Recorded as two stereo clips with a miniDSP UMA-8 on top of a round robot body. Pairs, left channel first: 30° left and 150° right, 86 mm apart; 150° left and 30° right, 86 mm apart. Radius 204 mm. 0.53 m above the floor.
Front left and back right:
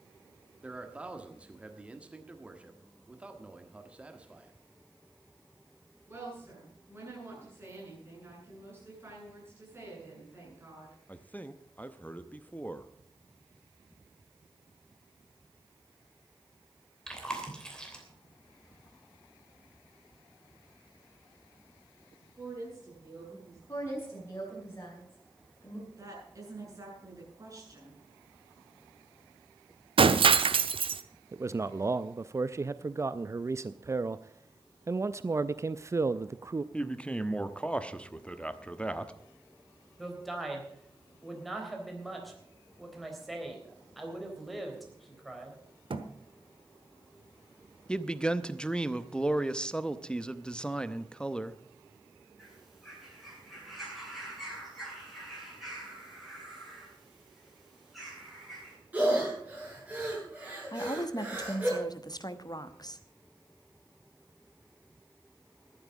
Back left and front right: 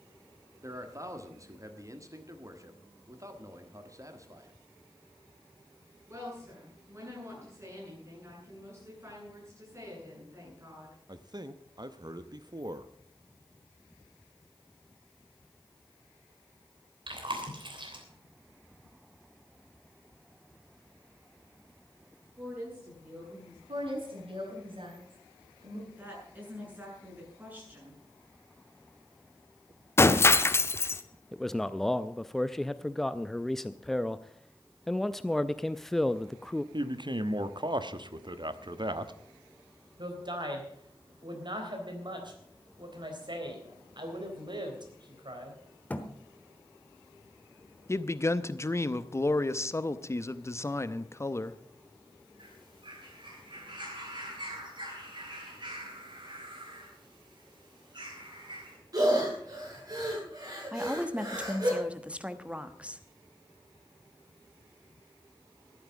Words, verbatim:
There are thousands who have the instinct of worship without knowing how to satisfy it. Well, sir, when I want to say anything, I can mostly find words to say it in, thank God. I think I've heard it before. For an instant, he opened his, For an instant, he opened his eyes. That isn't exactly the question. It was not long before she had forgotten her recent peril, and once more became filled with the cruel... He became more cautious with it after that. Both died. Would not have been much. What can I say? I would have lived, he cried. He had begun to dream of glorious subtleties of design and color. I always met the twin zeros at the striped rocks.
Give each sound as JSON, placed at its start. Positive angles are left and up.
{"t": 0.6, "sound": "a man speaking", "azimuth_deg": -75, "distance_m": 1.7}
{"t": 6.1, "sound": "a woman speaking", "azimuth_deg": -85, "distance_m": 9.0}
{"t": 11.1, "sound": "a man speaking", "azimuth_deg": -35, "distance_m": 1.0}
{"t": 17.1, "sound": "chewing", "azimuth_deg": -50, "distance_m": 3.0}
{"t": 22.4, "sound": "a woman speaking", "azimuth_deg": -90, "distance_m": 10.0}
{"t": 23.7, "sound": "a woman speaking", "azimuth_deg": -30, "distance_m": 5.0}
{"t": 25.9, "sound": "a woman speaking", "azimuth_deg": -100, "distance_m": 8.5}
{"t": 30.0, "sound": "breaking glass", "azimuth_deg": -145, "distance_m": 0.8}
{"t": 31.3, "sound": "a man speaking", "azimuth_deg": -125, "distance_m": 0.7}
{"t": 36.7, "sound": "a man speaking", "azimuth_deg": -45, "distance_m": 1.2}
{"t": 40.0, "sound": "a man speaking", "azimuth_deg": -60, "distance_m": 4.0}
{"t": 45.9, "sound": "a thud", "azimuth_deg": -135, "distance_m": 1.1}
{"t": 47.9, "sound": "a man speaking", "azimuth_deg": 105, "distance_m": 1.0}
{"t": 52.4, "sound": "a bird", "azimuth_deg": -60, "distance_m": 9.0}
{"t": 58.9, "sound": "breathing", "azimuth_deg": -80, "distance_m": 9.0}
{"t": 60.7, "sound": "a woman speaking", "azimuth_deg": 45, "distance_m": 1.4}